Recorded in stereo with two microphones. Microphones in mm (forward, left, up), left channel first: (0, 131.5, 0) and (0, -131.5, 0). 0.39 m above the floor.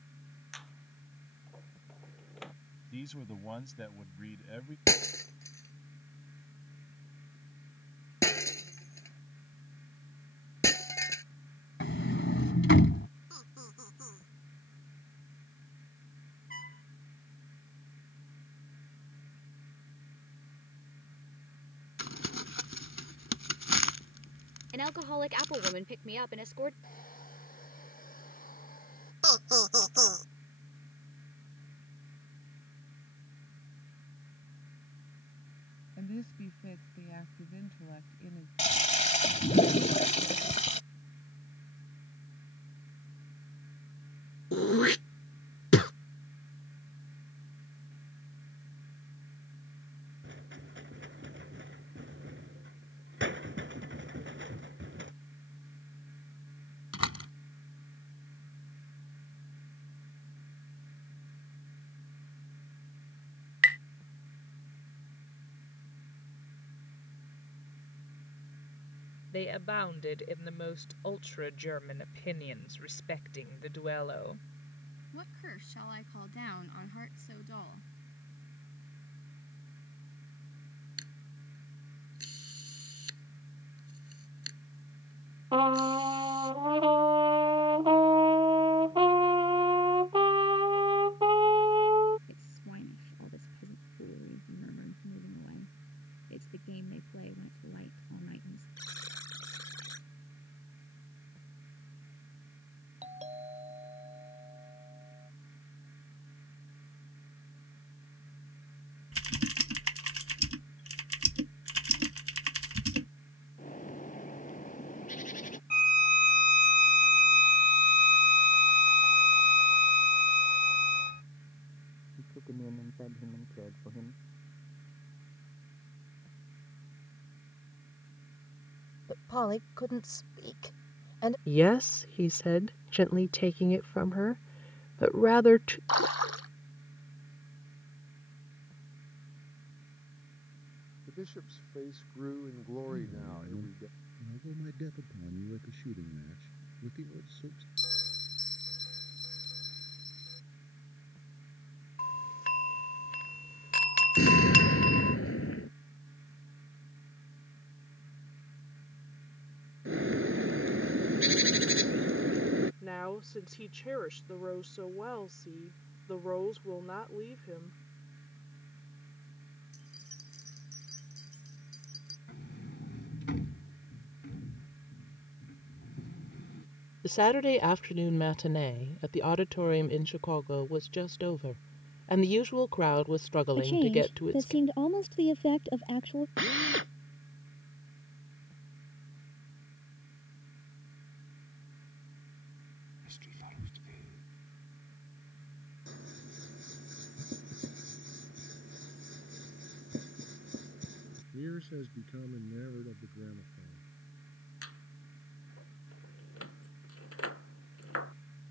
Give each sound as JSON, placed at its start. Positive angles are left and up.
{"t": 0.5, "sound": "a squeak", "side_deg": 0}
{"t": 2.9, "sound": "a man speaking", "side_deg": 0}
{"t": 4.9, "sound": "breaking glass", "side_deg": 10}
{"t": 11.8, "sound": "a sliding door", "side_deg": 50}
{"t": 13.3, "sound": "laughter", "side_deg": 80}
{"t": 16.5, "sound": "a trumpet", "side_deg": 35}
{"t": 22.0, "sound": "crumpling", "side_deg": 55}
{"t": 24.7, "sound": "a woman speaking", "side_deg": -35}
{"t": 26.8, "sound": "a hair dryer", "side_deg": 35}
{"t": 29.2, "sound": "laughter", "side_deg": -25}
{"t": 36.0, "sound": "a woman speaking", "side_deg": 40}
{"t": 38.6, "sound": "a toilet flushing", "side_deg": 25}
{"t": 44.5, "sound": "throat clearing", "side_deg": 65}
{"t": 50.2, "sound": "a rattle", "side_deg": -50}
{"t": 56.9, "sound": "a door slam", "side_deg": 70}
{"t": 63.6, "sound": "tapping", "side_deg": -60}
{"t": 69.3, "sound": "a woman speaking", "side_deg": 45}
{"t": 75.1, "sound": "a woman speaking", "side_deg": 50}
{"t": 81.0, "sound": "a camera shutter", "side_deg": -70}
{"t": 85.5, "sound": "a trumpet", "side_deg": -20}
{"t": 92.3, "sound": "a woman speaking", "side_deg": 80}
{"t": 98.8, "sound": "a buzzer", "side_deg": 75}
{"t": 103.0, "sound": "a doorbell", "side_deg": -25}
{"t": 109.1, "sound": "typing on a keyboard", "side_deg": -70}
{"t": 113.6, "sound": "a bird", "side_deg": 30}
{"t": 115.7, "sound": "a violin", "side_deg": 35}
{"t": 122.2, "sound": "a man speaking", "side_deg": 5}
{"t": 129.1, "sound": "a woman speaking", "side_deg": 15}
{"t": 131.5, "sound": "a woman speaking", "side_deg": 5}
{"t": 135.9, "sound": "a splash", "side_deg": 85}
{"t": 141.1, "sound": "a man speaking", "side_deg": -5}
{"t": 142.9, "sound": "a man speaking", "side_deg": -45}
{"t": 147.8, "sound": "a bell", "side_deg": 20}
{"t": 152.0, "sound": "a doorbell", "side_deg": 35}
{"t": 154.2, "sound": "an explosion", "side_deg": 65}
{"t": 159.8, "sound": "a bird", "side_deg": -55}
{"t": 162.8, "sound": "a woman speaking", "side_deg": 0}
{"t": 169.7, "sound": "keys jangling", "side_deg": -65}
{"t": 172.3, "sound": "a sliding door", "side_deg": 45}
{"t": 177.0, "sound": "a woman speaking", "side_deg": 30}
{"t": 183.6, "sound": "a woman speaking", "side_deg": 20}
{"t": 186.4, "sound": "a drill", "side_deg": -50}
{"t": 193.1, "sound": "whispering", "side_deg": -35}
{"t": 195.9, "sound": "scissors", "side_deg": -50}
{"t": 201.3, "sound": "a man speaking", "side_deg": -60}
{"t": 204.6, "sound": "a squeak", "side_deg": 65}